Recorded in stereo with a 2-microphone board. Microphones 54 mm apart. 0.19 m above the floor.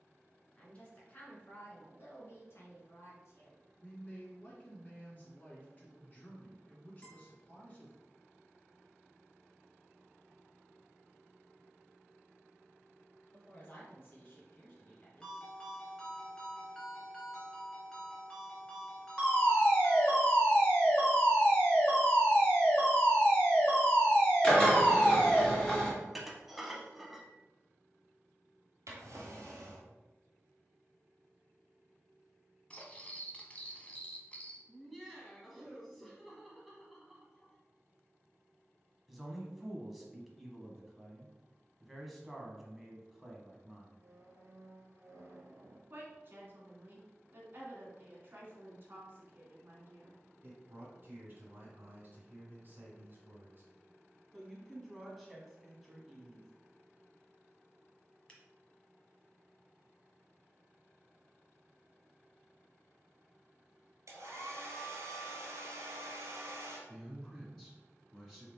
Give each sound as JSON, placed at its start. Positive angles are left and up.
{"t": 0.6, "sound": "a woman speaking", "side_deg": 25, "distance_m": 1.9}
{"t": 3.8, "sound": "a man speaking", "side_deg": 30, "distance_m": 1.9}
{"t": 7.0, "sound": "a guitar", "side_deg": 25, "distance_m": 1.4}
{"t": 13.3, "sound": "a woman speaking", "side_deg": 30, "distance_m": 1.4}
{"t": 15.2, "sound": "a ringtone", "side_deg": 15, "distance_m": 2.0}
{"t": 19.2, "sound": "a fire alarm", "side_deg": 20, "distance_m": 1.9}
{"t": 24.4, "sound": "a drill", "side_deg": 20, "distance_m": 1.9}
{"t": 26.0, "sound": "dishes clattering", "side_deg": -5, "distance_m": 0.8}
{"t": 28.9, "sound": "a drawer", "side_deg": -75, "distance_m": 1.5}
{"t": 32.7, "sound": "cutlery clinking", "side_deg": 25, "distance_m": 0.8}
{"t": 34.7, "sound": "laughter", "side_deg": 0, "distance_m": 1.0}
{"t": 39.1, "sound": "a man speaking", "side_deg": 0, "distance_m": 1.1}
{"t": 44.0, "sound": "a squeak", "side_deg": -65, "distance_m": 1.0}
{"t": 45.9, "sound": "a woman speaking", "side_deg": -40, "distance_m": 1.9}
{"t": 50.4, "sound": "a man speaking", "side_deg": -40, "distance_m": 2.0}
{"t": 54.3, "sound": "a woman speaking", "side_deg": 0, "distance_m": 1.2}
{"t": 58.3, "sound": "a finger snap", "side_deg": 20, "distance_m": 1.1}
{"t": 64.1, "sound": "a hair dryer", "side_deg": -70, "distance_m": 1.5}
{"t": 66.9, "sound": "a man speaking", "side_deg": 10, "distance_m": 1.6}